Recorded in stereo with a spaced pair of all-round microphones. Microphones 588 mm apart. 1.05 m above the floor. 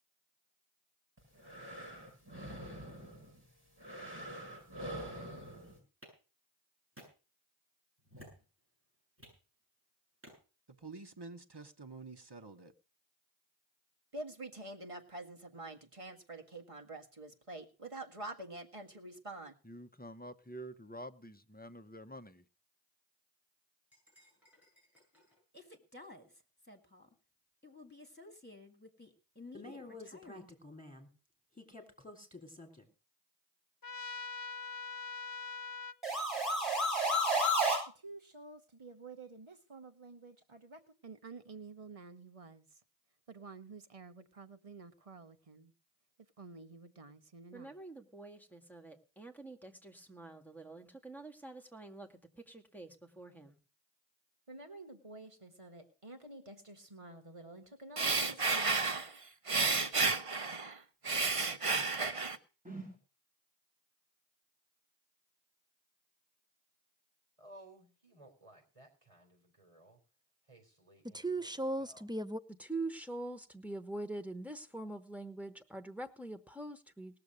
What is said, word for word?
The policeman's testimony settled it. Bibbs retained enough presence of mind to transfer the capon breast to his plate without dropping it and to respond. You come up here to rob these men of their money. If it does, said Paul, it will be associated with the immediate retirement. The mayor was a practical man. He kept close to the subject. The two shoals to be avoided in this form of language are directly... An unamiable man he was, but one whose heir would probably not quarrel with him, if only he would die soon enough. Remembering the boyishness of it, Anthony Dexter smiled a little and took another satisfying look at the pictured face before him. Remembering the boyishness of it, Anthony Dexter smiled a little and took another satisfying look. Oh, he won't like that kind of a girl. Hastily. The two shoals to be avo- The two shoals to be avoided in this form of language are directly opposed to each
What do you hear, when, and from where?
1.2 s breathing: 45° right (ahead or behind), 7.5 m
6.0 s a clap: 25° right (ahead or behind), 8 m
10.7 s a man speaking: 45° right (ahead or behind), 0.9 m
14.1 s a woman speaking: 70° right (ahead or behind), 2.0 m
19.6 s a man speaking: 15° left (ahead or behind), 0.7 m
23.9 s cutlery clinking: centre (ahead or behind), 9 m
25.5 s a woman speaking: 20° left (ahead or behind), 2 m
29.5 s a woman speaking: 15° left (ahead or behind), 3.5 m
33.8 s a trumpet: 40° left (ahead or behind), 0.6 m
36.0 s a siren: centre (ahead or behind), 7 m
37.9 s a woman speaking: 60° right (ahead or behind), 1.0 m
41.0 s a woman speaking: 85° right, 1.1 m
47.5 s a woman speaking: 5° left (ahead or behind), 1.9 m
54.5 s a woman speaking: 70° right (ahead or behind), 1.8 m
58.0 s breathing: 70° right (ahead or behind), 1.0 m
62.6 s a whoosh: 15° right (ahead or behind), 2.5 m
67.4 s a woman speaking: 85° right, 4.5 m
71.0 s a woman speaking: 10° right (ahead or behind), 0.5 m
72.5 s a woman speaking: 5° right (ahead or behind), 0.9 m